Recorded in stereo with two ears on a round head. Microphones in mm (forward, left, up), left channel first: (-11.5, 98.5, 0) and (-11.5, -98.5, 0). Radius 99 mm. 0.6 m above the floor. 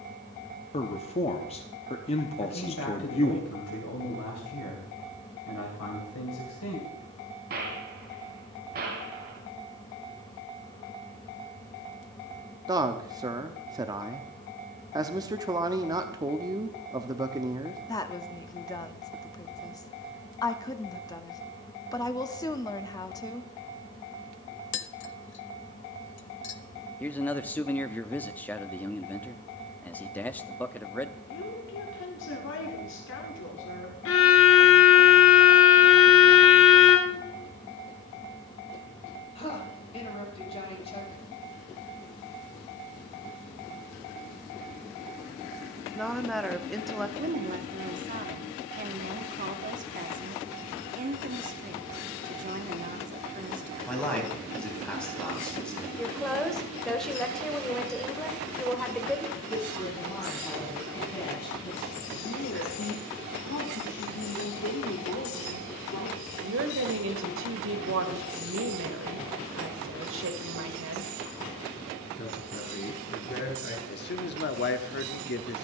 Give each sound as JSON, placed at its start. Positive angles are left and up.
{"t": 0.7, "sound": "a man speaking", "side_deg": 30, "distance_m": 0.9}
{"t": 2.4, "sound": "a man speaking", "side_deg": 70, "distance_m": 3.0}
{"t": 7.5, "sound": "a gunshot", "side_deg": -45, "distance_m": 2.5}
{"t": 12.7, "sound": "a man speaking", "side_deg": -15, "distance_m": 0.8}
{"t": 17.9, "sound": "a woman speaking", "side_deg": 15, "distance_m": 0.8}
{"t": 24.7, "sound": "tapping", "side_deg": 55, "distance_m": 0.7}
{"t": 27.0, "sound": "a man speaking", "side_deg": 10, "distance_m": 0.6}
{"t": 31.3, "sound": "a woman speaking", "side_deg": 60, "distance_m": 1.6}
{"t": 34.0, "sound": "a violin", "side_deg": 70, "distance_m": 2.5}
{"t": 39.4, "sound": "a woman speaking", "side_deg": 30, "distance_m": 3.5}
{"t": 45.8, "sound": "a woman speaking", "side_deg": 0, "distance_m": 0.7}
{"t": 47.2, "sound": "a woman speaking", "side_deg": -35, "distance_m": 1.2}
{"t": 53.9, "sound": "a man speaking", "side_deg": 5, "distance_m": 4.5}
{"t": 56.0, "sound": "a woman speaking", "side_deg": 5, "distance_m": 2.0}
{"t": 59.4, "sound": "a man speaking", "side_deg": 15, "distance_m": 5.0}
{"t": 62.1, "sound": "a woman speaking", "side_deg": 60, "distance_m": 1.9}
{"t": 66.4, "sound": "a woman speaking", "side_deg": -65, "distance_m": 2.0}
{"t": 72.2, "sound": "a man speaking", "side_deg": 45, "distance_m": 4.5}
{"t": 73.9, "sound": "a man speaking", "side_deg": 50, "distance_m": 1.0}